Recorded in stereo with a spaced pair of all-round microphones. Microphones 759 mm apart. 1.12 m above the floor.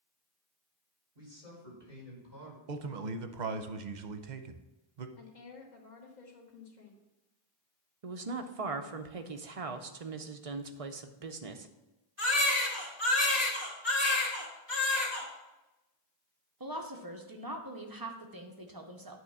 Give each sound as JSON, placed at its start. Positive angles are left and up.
{"t": 1.1, "sound": "a man speaking", "side_deg": -50, "distance_m": 4.5}
{"t": 2.7, "sound": "a man speaking", "side_deg": -70, "distance_m": 0.8}
{"t": 5.2, "sound": "a woman speaking", "side_deg": 70, "distance_m": 1.5}
{"t": 8.0, "sound": "a woman speaking", "side_deg": -50, "distance_m": 0.7}
{"t": 12.2, "sound": "a baby crying", "side_deg": 75, "distance_m": 2.5}
{"t": 16.6, "sound": "a woman speaking", "side_deg": -30, "distance_m": 0.8}